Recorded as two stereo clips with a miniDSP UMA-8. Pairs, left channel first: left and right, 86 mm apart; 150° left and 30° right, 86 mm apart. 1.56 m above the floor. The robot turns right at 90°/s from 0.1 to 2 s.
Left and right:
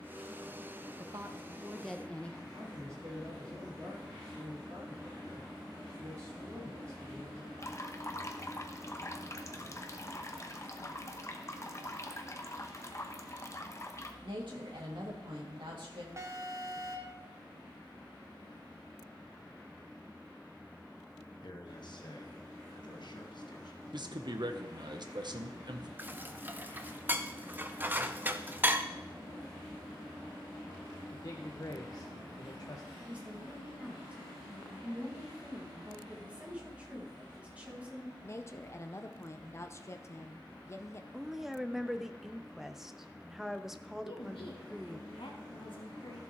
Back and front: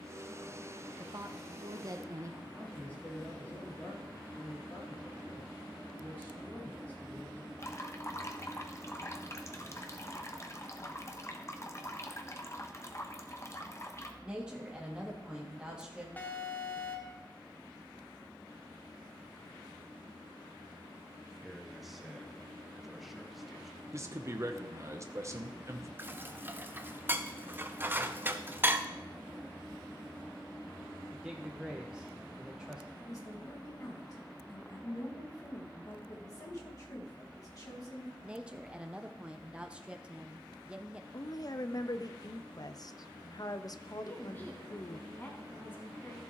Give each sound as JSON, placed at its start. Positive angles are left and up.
{"t": 1.0, "sound": "a woman speaking", "azimuth_deg": -75, "distance_m": 0.8}
{"t": 2.5, "sound": "a man speaking", "azimuth_deg": -140, "distance_m": 5.0}
{"t": 7.6, "sound": "dripping", "azimuth_deg": 120, "distance_m": 0.8}
{"t": 14.2, "sound": "a woman speaking", "azimuth_deg": -110, "distance_m": 2.5}
{"t": 16.2, "sound": "an alarm", "azimuth_deg": -145, "distance_m": 1.0}
{"t": 21.4, "sound": "a man speaking", "azimuth_deg": 60, "distance_m": 1.3}
{"t": 23.9, "sound": "a man speaking", "azimuth_deg": -80, "distance_m": 0.8}
{"t": 26.0, "sound": "dishes clattering", "azimuth_deg": -60, "distance_m": 0.5}
{"t": 31.1, "sound": "a man speaking", "azimuth_deg": 50, "distance_m": 0.8}
{"t": 33.0, "sound": "a woman speaking", "azimuth_deg": -165, "distance_m": 1.9}
{"t": 38.2, "sound": "a woman speaking", "azimuth_deg": 45, "distance_m": 0.6}
{"t": 41.1, "sound": "a woman speaking", "azimuth_deg": -175, "distance_m": 0.5}
{"t": 44.0, "sound": "a woman speaking", "azimuth_deg": 85, "distance_m": 2.0}